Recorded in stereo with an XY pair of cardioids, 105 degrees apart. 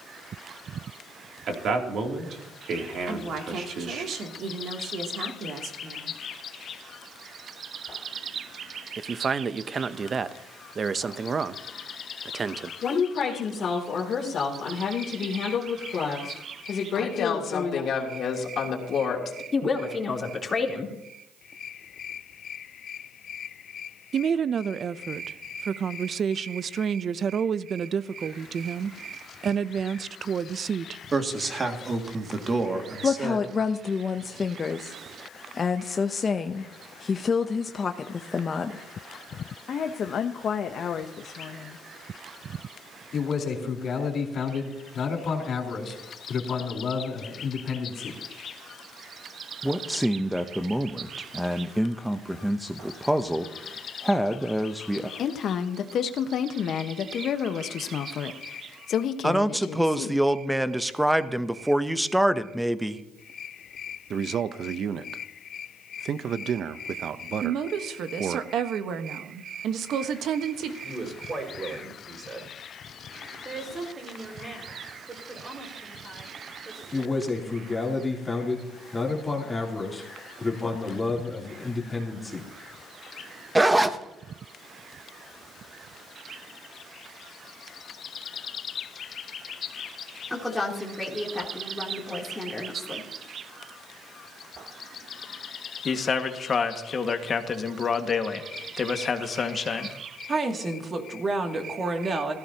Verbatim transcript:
At that moment, a hand and why can't you cherish her, even though she is happy as her mother? If you find that you cannot do that, there is something wrong. Attend to. One who prides himself or herself on having to be handled with gloves has a great deal of something of his on the floor. He will if he knows I've betrayed him. He made another effort, for conversation with strangers had always been a difficulty to him, and advanced toward the seat. Ursus half opened the door and Look said, how it runs through one's fingers. And so saying, he filled his pocket with the mud. I had some unquiet hours this morning. It was a frugality founded not upon avarice, but upon the love of independency. What seemed at the moment an incomprehensible puzzle had, as we... In time, the fish complained to Manny that the river was too small for it. So he came I don't suppose the old man described him before you started, maybe. The result was a unit. Think of a dinner without butter. The motives for this or... are everywhere known, and disclose a tendency... He was quite willing, he said. There is something in your manner which could almost imply... It was a frugality founded not upon avarice, but upon the love of independency. Uncle John seemed greatly affected and wrung the boy's hand earnestly. These savage tribes killed their captives in broad daylight. They must have the sunshine. Hyacinth looked round at Coronel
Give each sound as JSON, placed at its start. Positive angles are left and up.
{"t": 1.5, "sound": "a man speaking", "azimuth_deg": -60, "distance_m": 3.0}
{"t": 3.1, "sound": "a woman speaking", "azimuth_deg": -60, "distance_m": 2.5}
{"t": 9.0, "sound": "a man speaking", "azimuth_deg": -35, "distance_m": 0.7}
{"t": 12.8, "sound": "a woman speaking", "azimuth_deg": 55, "distance_m": 3.0}
{"t": 16.9, "sound": "a woman speaking", "azimuth_deg": 60, "distance_m": 3.0}
{"t": 19.5, "sound": "a woman speaking", "azimuth_deg": 30, "distance_m": 3.5}
{"t": 24.1, "sound": "a woman speaking", "azimuth_deg": -50, "distance_m": 0.5}
{"t": 31.1, "sound": "a man speaking", "azimuth_deg": -35, "distance_m": 2.0}
{"t": 33.0, "sound": "a woman speaking", "azimuth_deg": 35, "distance_m": 0.7}
{"t": 39.7, "sound": "a woman speaking", "azimuth_deg": 55, "distance_m": 0.9}
{"t": 43.1, "sound": "a man speaking", "azimuth_deg": 55, "distance_m": 4.0}
{"t": 49.6, "sound": "a man speaking", "azimuth_deg": -5, "distance_m": 0.8}
{"t": 55.2, "sound": "a woman speaking", "azimuth_deg": 60, "distance_m": 1.2}
{"t": 59.2, "sound": "a man speaking", "azimuth_deg": -5, "distance_m": 0.8}
{"t": 64.1, "sound": "a man speaking", "azimuth_deg": -55, "distance_m": 0.7}
{"t": 67.4, "sound": "a woman speaking", "azimuth_deg": -70, "distance_m": 1.3}
{"t": 70.8, "sound": "a man speaking", "azimuth_deg": -35, "distance_m": 6.0}
{"t": 73.5, "sound": "a woman speaking", "azimuth_deg": -30, "distance_m": 5.0}
{"t": 76.9, "sound": "a man speaking", "azimuth_deg": 20, "distance_m": 3.5}
{"t": 83.5, "sound": "a zipper", "azimuth_deg": -15, "distance_m": 0.8}
{"t": 90.3, "sound": "a woman speaking", "azimuth_deg": 5, "distance_m": 3.0}
{"t": 95.8, "sound": "a man speaking", "azimuth_deg": 40, "distance_m": 1.8}
{"t": 100.3, "sound": "a woman speaking", "azimuth_deg": -35, "distance_m": 2.5}